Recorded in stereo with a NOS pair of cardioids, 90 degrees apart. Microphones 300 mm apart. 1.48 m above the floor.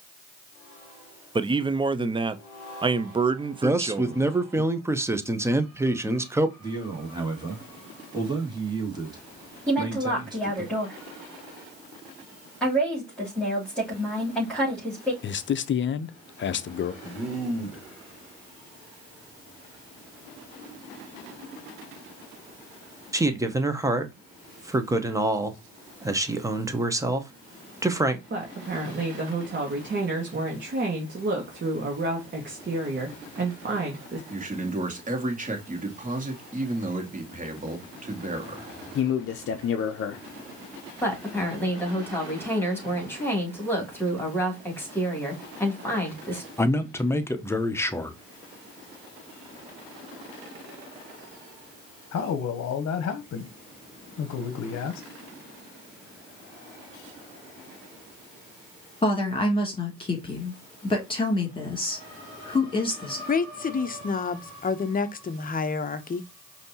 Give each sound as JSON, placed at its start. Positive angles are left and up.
{"t": 1.4, "sound": "a man speaking", "azimuth_deg": -15, "distance_m": 0.5}
{"t": 3.6, "sound": "a man speaking", "azimuth_deg": -10, "distance_m": 0.6}
{"t": 6.6, "sound": "a man speaking", "azimuth_deg": -15, "distance_m": 2.0}
{"t": 9.7, "sound": "a woman speaking", "azimuth_deg": 5, "distance_m": 3.0}
{"t": 15.2, "sound": "a man speaking", "azimuth_deg": 40, "distance_m": 0.6}
{"t": 17.0, "sound": "a man speaking", "azimuth_deg": 0, "distance_m": 2.0}
{"t": 23.1, "sound": "a man speaking", "azimuth_deg": -10, "distance_m": 0.8}
{"t": 28.3, "sound": "a woman speaking", "azimuth_deg": -35, "distance_m": 1.4}
{"t": 34.3, "sound": "a man speaking", "azimuth_deg": -25, "distance_m": 1.8}
{"t": 39.0, "sound": "a man speaking", "azimuth_deg": 45, "distance_m": 0.6}
{"t": 41.0, "sound": "a woman speaking", "azimuth_deg": 5, "distance_m": 2.5}
{"t": 46.6, "sound": "a man speaking", "azimuth_deg": 10, "distance_m": 0.7}
{"t": 52.1, "sound": "a man speaking", "azimuth_deg": 55, "distance_m": 0.9}
{"t": 59.0, "sound": "a woman speaking", "azimuth_deg": 15, "distance_m": 2.5}
{"t": 63.3, "sound": "a woman speaking", "azimuth_deg": 30, "distance_m": 0.7}